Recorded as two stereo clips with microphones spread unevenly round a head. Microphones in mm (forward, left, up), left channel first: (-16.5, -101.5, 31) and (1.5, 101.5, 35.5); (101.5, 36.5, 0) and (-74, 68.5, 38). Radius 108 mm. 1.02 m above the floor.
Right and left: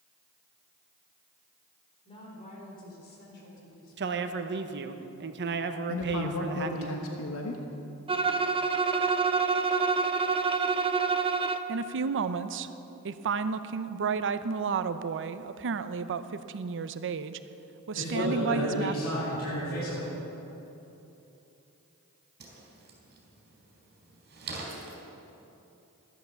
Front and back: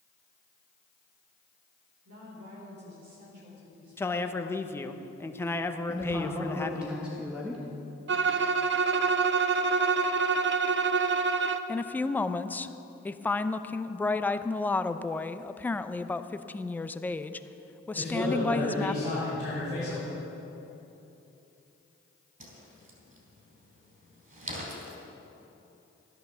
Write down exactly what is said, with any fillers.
Shall I ever leave you, and can I ever repay you for the happiness you levied? In a few moments, a fine-looking, bright-eyed mulatto boy, apparently about fifteen years of age, was standing by his master.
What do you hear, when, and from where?
2.0 s a woman speaking: 160° right, 4 m; by 4.5 s 110° right, 5 m
4.0 s a man speaking: 60° left, 1.0 m
5.9 s a man speaking: 100° right, 1.4 m
8.1 s a violin: 150° left, 0.7 m
11.7 s a woman speaking: 65° left, 0.7 m
17.9 s a man speaking: 115° right, 4.5 m
22.4 s a whoosh: 125° left, 3.5 m